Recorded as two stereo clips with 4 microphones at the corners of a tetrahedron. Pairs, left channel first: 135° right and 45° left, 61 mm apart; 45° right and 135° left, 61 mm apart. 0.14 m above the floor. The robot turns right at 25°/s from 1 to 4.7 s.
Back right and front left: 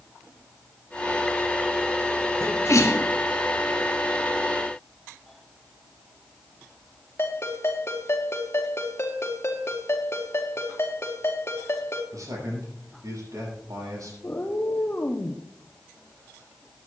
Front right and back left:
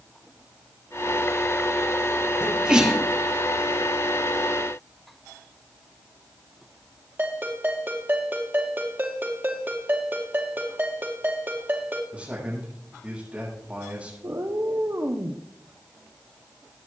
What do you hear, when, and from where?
2.4 s a sneeze: 155° right, 3 m; by 3.0 s 140° right, 3 m
7.2 s a ringtone: 175° right, 2.5 m
12.1 s a man speaking: 65° left, 7.5 m
14.2 s a cat meowing: 170° left, 1.8 m